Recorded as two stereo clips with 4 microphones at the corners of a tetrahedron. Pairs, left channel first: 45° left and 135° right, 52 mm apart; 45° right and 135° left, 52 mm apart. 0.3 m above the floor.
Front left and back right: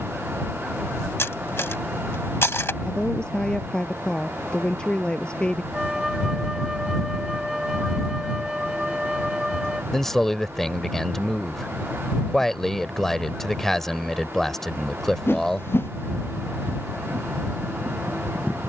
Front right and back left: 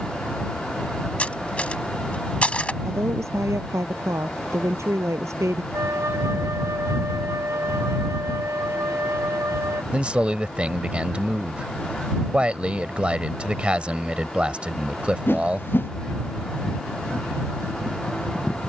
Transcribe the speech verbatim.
Although it was not yet five o'clock, the wintry light was fading. Then slowly the thing began to move. Quietly, it glided to the chasm it had blasted in the cliff wall.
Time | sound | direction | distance
1.2 | cutlery clinking | 15° left | ?
2.9 | a woman speaking | 115° left | ?
5.7 | a flute | 140° left | ?
9.9 | a man speaking | 120° left | ?
15.3 | a whoosh | straight ahead | ?